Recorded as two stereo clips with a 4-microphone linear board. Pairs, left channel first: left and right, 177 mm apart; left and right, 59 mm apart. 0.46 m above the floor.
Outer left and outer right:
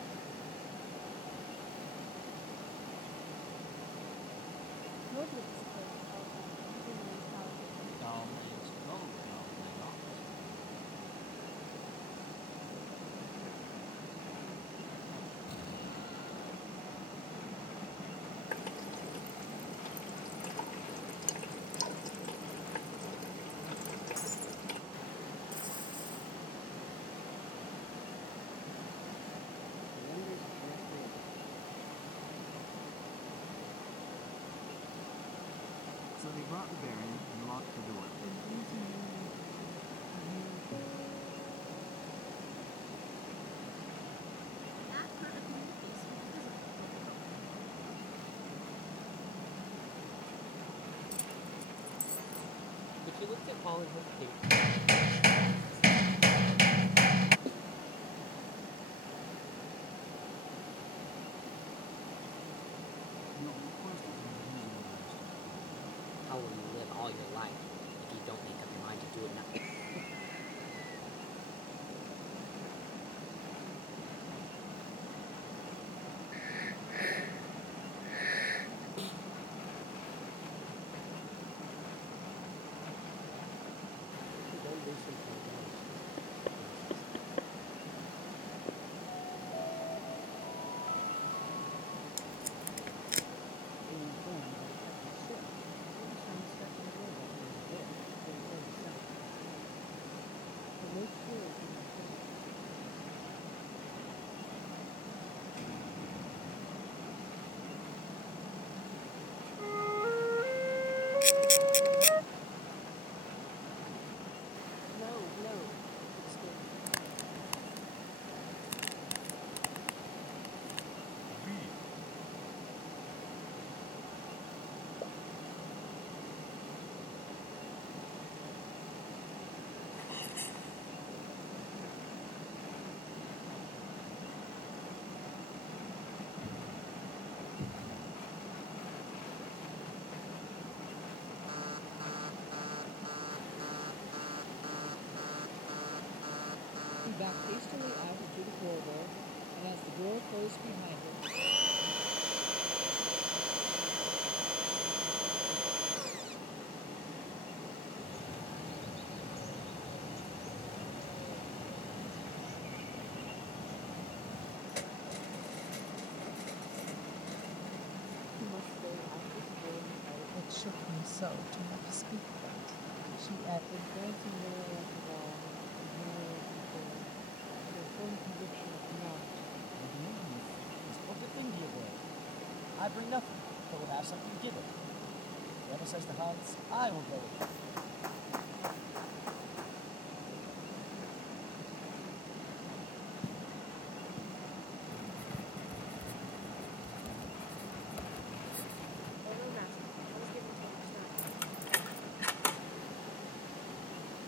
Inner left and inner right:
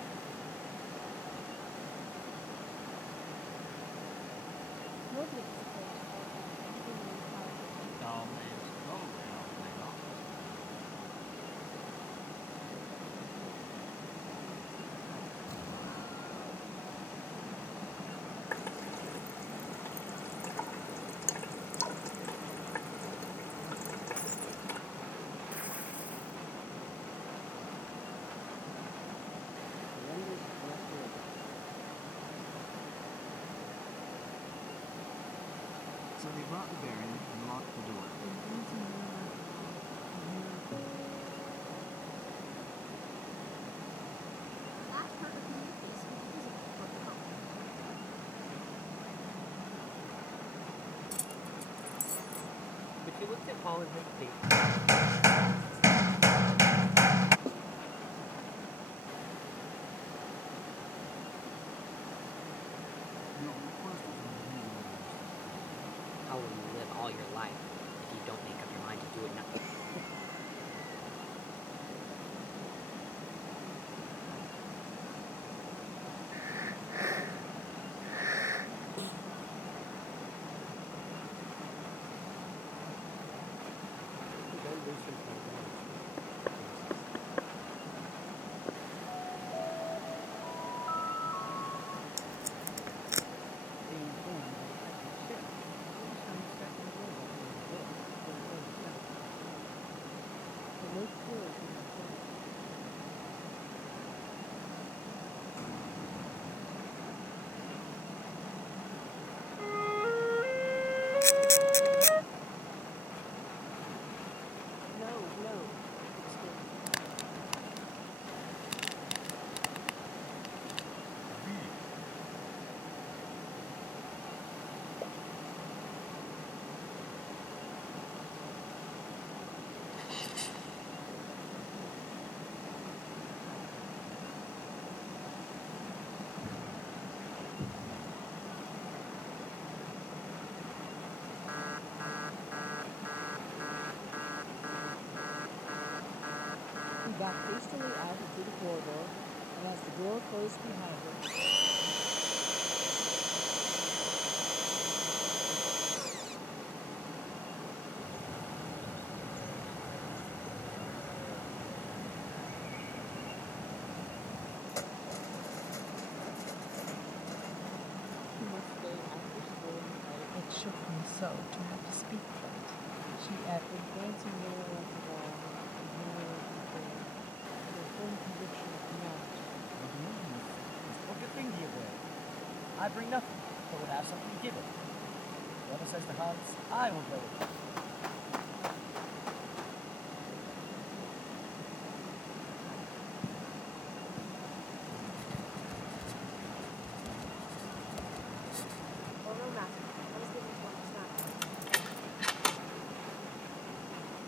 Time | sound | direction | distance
5.1 | a woman speaking | 15° right (ahead or behind) | ?
8.0 | a man speaking | 25° left (ahead or behind) | ?
15.5 | an explosion | 65° left (ahead or behind) | ?
18.5 | a running tap | 45° left (ahead or behind) | ?
24.2 | breaking glass | 20° left (ahead or behind) | ?
25.5 | tearing paper | 25° right (ahead or behind) | ?
30.0 | a man speaking | 70° left (ahead or behind) | ?
36.2 | a man speaking | 15° left (ahead or behind) | ?
38.2 | a woman speaking | 45° left (ahead or behind) | ?
40.7 | a guitar | 35° left (ahead or behind) | ?
44.9 | a woman speaking | 80° right | ?
51.1 | keys jangling | 5° left (ahead or behind) | ?
53.1 | a man speaking | 35° left (ahead or behind) | ?
54.4 | hammering | 60° right (ahead or behind) | ?
57.5 | a snare drum | 65° right (ahead or behind) | ?
63.3 | a man speaking | 35° left (ahead or behind) | ?
66.3 | a man speaking | 25° left (ahead or behind) | ?
69.5 | a cough | 65° right (ahead or behind) | ?
76.3 | breathing | 55° right (ahead or behind) | ?
79.0 | a snare drum | 35° right (ahead or behind) | ?
84.5 | a man speaking | 35° right (ahead or behind) | ?
86.2 | knocking | 45° left (ahead or behind) | ?
89.1 | an alarm | 50° left (ahead or behind) | ?
92.2 | tape being pulled | 55° right (ahead or behind) | ?
93.9 | a man speaking | 20° left (ahead or behind) | ?
100.8 | a woman speaking | 60° left (ahead or behind) | ?
105.6 | an explosion | 45° left (ahead or behind) | ?
109.6 | a flute | 20° right (ahead or behind) | ?
111.2 | a camera shutter | 50° left (ahead or behind) | ?
114.9 | a woman speaking | 25° left (ahead or behind) | ?
116.9 | a crack | 15° right (ahead or behind) | ?
121.3 | a man speaking | centre (ahead or behind) | ?
125.0 | a pop | 35° left (ahead or behind) | ?
129.9 | a sneeze | 10° left (ahead or behind) | ?
136.4 | a thud | 85° right | ?
141.5 | an alarm | 30° right (ahead or behind) | ?
147.1 | a woman speaking | 50° right (ahead or behind) | ?
151.2 | a blender | 5° right (ahead or behind) | ?
158.0 | a bird | 35° left (ahead or behind) | ?
164.7 | keys jangling | 70° left (ahead or behind) | ?
168.4 | a woman speaking | 15° right (ahead or behind) | ?
170.3 | a woman speaking | 25° right (ahead or behind) | ?
173.7 | a woman speaking | 5° right (ahead or behind) | ?
179.8 | a man speaking | 35° left (ahead or behind) | ?
181.1 | a man speaking | 30° right (ahead or behind) | ?
187.4 | running footsteps | 15° right (ahead or behind) | ?
193.2 | footsteps | 40° left (ahead or behind) | ?
194.9 | writing | 10° left (ahead or behind) | ?
199.2 | a woman speaking | 60° right (ahead or behind) | ?
201.2 | keys jangling | 10° left (ahead or behind) | ?